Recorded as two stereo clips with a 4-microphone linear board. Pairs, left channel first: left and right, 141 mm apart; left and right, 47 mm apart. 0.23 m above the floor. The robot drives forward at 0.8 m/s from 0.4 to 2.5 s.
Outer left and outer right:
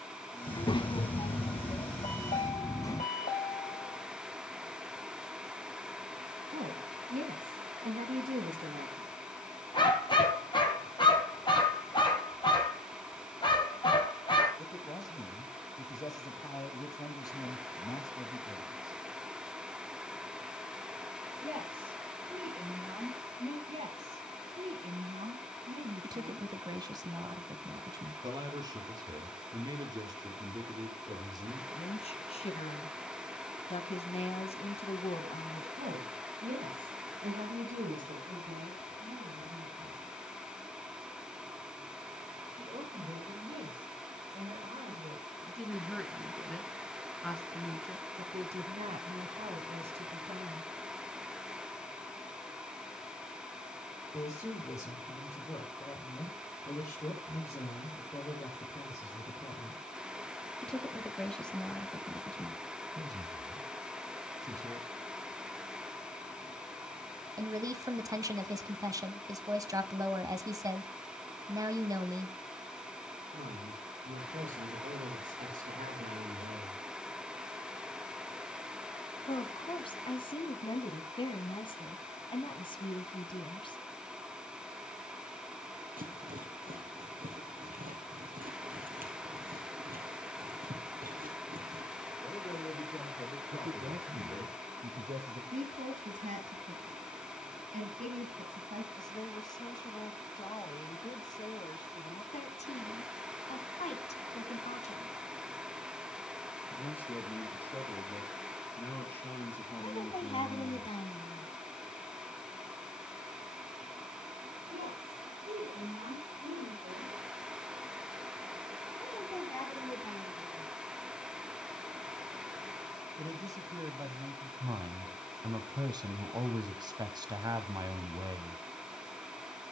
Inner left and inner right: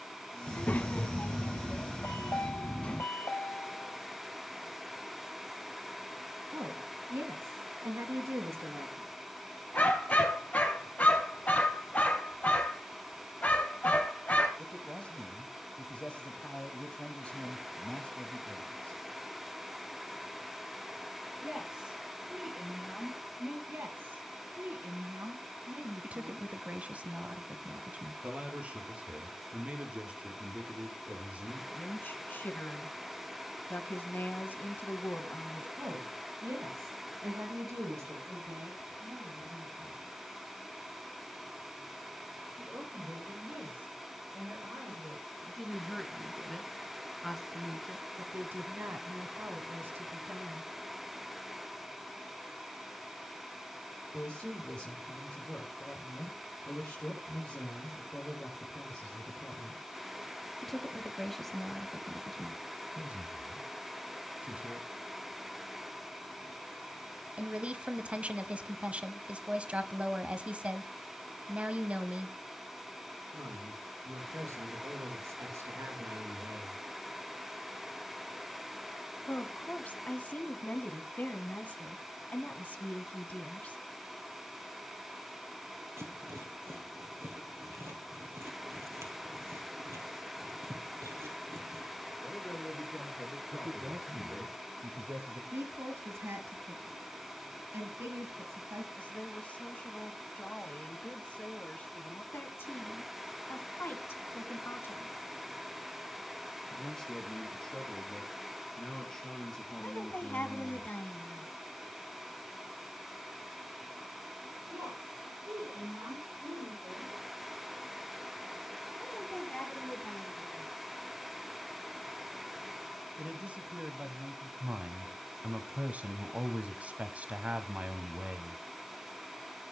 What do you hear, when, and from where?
0.5 s a child speaking: 30° left (ahead or behind), 1.1 m; by 3.0 s 25° left (ahead or behind), 1.3 m
2.0 s a chime: 65° left (ahead or behind), 3.5 m; by 4.1 s 75° left (ahead or behind), 3 m
6.5 s a woman speaking: 75° right (ahead or behind), 3.5 m
9.7 s a dog barking: 35° left (ahead or behind), 3.5 m
14.6 s a man speaking: 25° left (ahead or behind), 1.7 m
21.4 s a woman speaking: 10° right (ahead or behind), 6 m
23.7 s a woman speaking: 55° right (ahead or behind), 2 m
26.0 s a woman speaking: 30° right (ahead or behind), 1.1 m
28.2 s a man speaking: 30° right (ahead or behind), 4.5 m
31.7 s a woman speaking: 45° left (ahead or behind), 2.5 m
35.8 s a woman speaking: 70° right (ahead or behind), 8 m
38.3 s a woman speaking: 80° right, 7 m
42.6 s a woman speaking: 35° right (ahead or behind), 7 m
45.4 s a woman speaking: 5° left (ahead or behind), 2.5 m
48.2 s a woman speaking: 45° right (ahead or behind), 1.5 m
54.1 s a man speaking: 20° left (ahead or behind), 4.5 m
60.6 s a woman speaking: 5° left (ahead or behind), 1.2 m
63.0 s a man speaking: 25° right (ahead or behind), 2.0 m
67.4 s a woman speaking: 25° right (ahead or behind), 1.1 m
73.3 s a woman speaking: 75° right (ahead or behind), 5 m
79.3 s a woman speaking: 35° left (ahead or behind), 1.7 m
86.0 s a rattle: 80° right, 2.5 m
92.2 s a man speaking: 20° left (ahead or behind), 3.5 m
93.5 s a man speaking: 55° right (ahead or behind), 1.9 m
95.5 s a woman speaking: 65° right (ahead or behind), 4 m
99.0 s a woman speaking: 30° left (ahead or behind), 1.2 m
102.3 s a woman speaking: 55° left (ahead or behind), 2.5 m
106.7 s a man speaking: 15° left (ahead or behind), 4 m
109.8 s a woman speaking: 40° left (ahead or behind), 1.9 m
114.7 s a woman speaking: 80° right, 8 m
119.0 s a woman speaking: 20° left (ahead or behind), 5 m
123.2 s a man speaking: 25° right (ahead or behind), 1.2 m
124.6 s a woman speaking: 30° right (ahead or behind), 1.3 m